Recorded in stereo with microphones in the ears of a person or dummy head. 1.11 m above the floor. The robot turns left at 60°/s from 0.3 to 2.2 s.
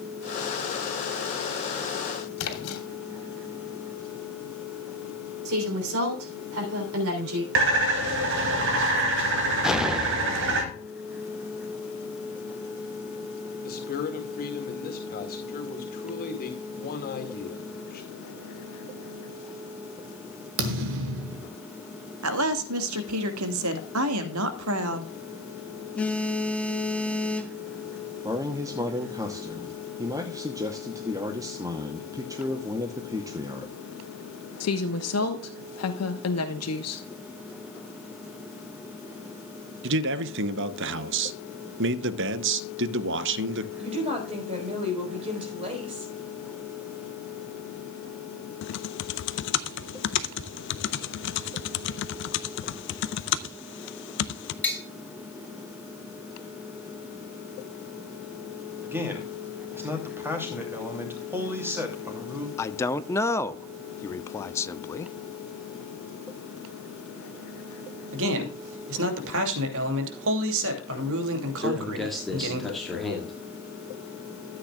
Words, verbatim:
Season with salt, pepper and lemon juice. The spirit of freedom in this passenger was truly the one idea. At last Mister Peterkin said, "I am not proud." Barring his modern costume, he might have suggested to the artist's mind a picture of one of the patriarchs. Season with salt, pepper and lemon juice. You did everything about the house. Made the beds, did the washing, the... You do not think that Millie will begin to lace? Again, it's not the passionate element wholly set on a roof. I don't know, he replied simply. Again, it's not the passionate element wholly set on ruling and conquering. Guess this and touched her hand.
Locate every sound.
2.4 s a splash: 70° left (ahead or behind), 3 m
5.5 s a woman speaking: 65° right (ahead or behind), 3.5 m
7.5 s a bird: 65° right (ahead or behind), 1.8 m
9.6 s an explosion: 5° left (ahead or behind), 0.8 m
13.6 s a man speaking: 50° left (ahead or behind), 2.5 m
20.6 s a thud: 55° right (ahead or behind), 1.2 m
22.2 s a woman speaking: 65° right (ahead or behind), 1.6 m
25.9 s a phone buzzing: 15° left (ahead or behind), 0.7 m
28.2 s a man speaking: 10° right (ahead or behind), 0.8 m
34.6 s a woman speaking: 70° left (ahead or behind), 1.0 m
39.8 s a man speaking: 55° right (ahead or behind), 0.6 m
43.8 s a woman speaking: 40° right (ahead or behind), 4 m
48.6 s typing on a keyboard: 65° left (ahead or behind), 0.5 m
54.6 s tapping: 5° left (ahead or behind), 4.5 m
58.8 s a man speaking: 5° right (ahead or behind), 2.5 m
62.6 s a man speaking: 10° left (ahead or behind), 0.7 m
68.1 s a man speaking: 70° right (ahead or behind), 2.5 m
71.6 s a man speaking: 5° right (ahead or behind), 1.9 m